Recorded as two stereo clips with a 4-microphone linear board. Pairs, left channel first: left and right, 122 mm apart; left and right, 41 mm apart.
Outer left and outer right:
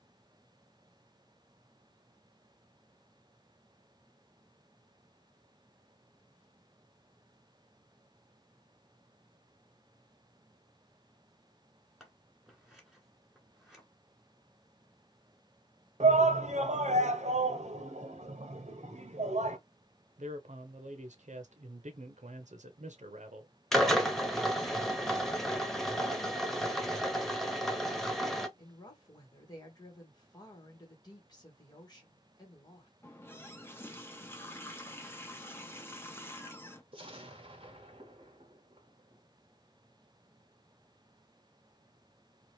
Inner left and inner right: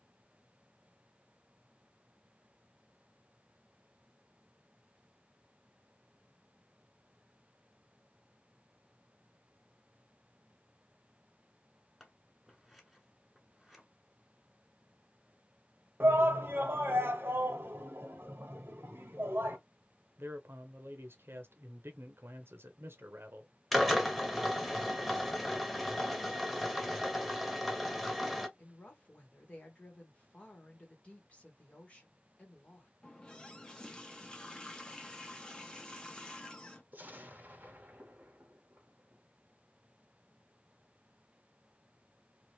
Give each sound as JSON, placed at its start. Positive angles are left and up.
{"t": 12.0, "sound": "scissors", "side_deg": 0, "distance_m": 1.4}
{"t": 16.0, "sound": "a shout", "side_deg": -70, "distance_m": 0.8}
{"t": 20.2, "sound": "a man speaking", "side_deg": -80, "distance_m": 0.6}
{"t": 23.7, "sound": "a drill", "side_deg": 0, "distance_m": 0.7}
{"t": 28.6, "sound": "a woman speaking", "side_deg": 35, "distance_m": 1.3}
{"t": 33.0, "sound": "a running tap", "side_deg": 20, "distance_m": 0.7}
{"t": 36.9, "sound": "an explosion", "side_deg": -45, "distance_m": 1.0}